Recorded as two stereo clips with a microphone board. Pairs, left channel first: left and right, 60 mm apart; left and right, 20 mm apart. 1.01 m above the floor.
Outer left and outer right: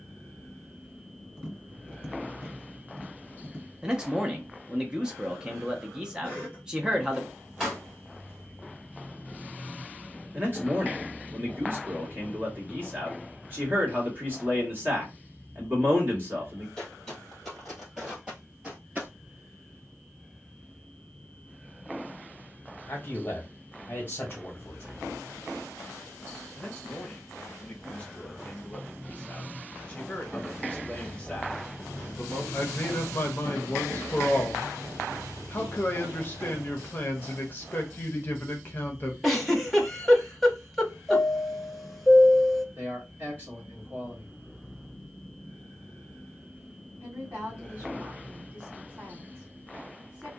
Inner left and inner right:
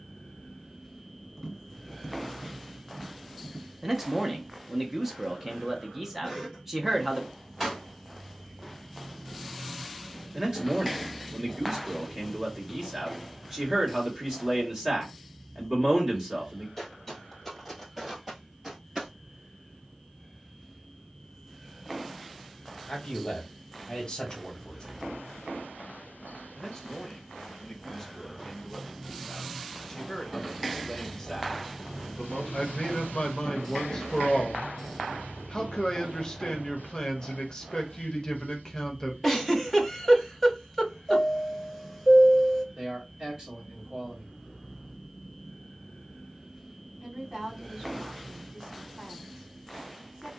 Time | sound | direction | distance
1.4 | tapping | 10° right (ahead or behind) | 1.7 m
3.8 | a man speaking | 15° right (ahead or behind) | 0.6 m
6.2 | a cough | 30° right (ahead or behind) | 1.4 m
7.6 | a pop | 10° right (ahead or behind) | 1.6 m
10.3 | a man speaking | 35° right (ahead or behind) | 1.5 m
16.8 | footsteps | 5° left (ahead or behind) | 1.8 m
22.9 | a man speaking | 30° left (ahead or behind) | 1.0 m
26.6 | a man speaking | 20° left (ahead or behind) | 0.9 m
32.5 | a man speaking | 35° left (ahead or behind) | 0.6 m
39.2 | a giggle | centre (ahead or behind) | 0.8 m
41.1 | a chime | centre (ahead or behind) | 0.6 m
42.8 | a man speaking | 30° right (ahead or behind) | 1.6 m
47.0 | a woman speaking | 30° right (ahead or behind) | 1.8 m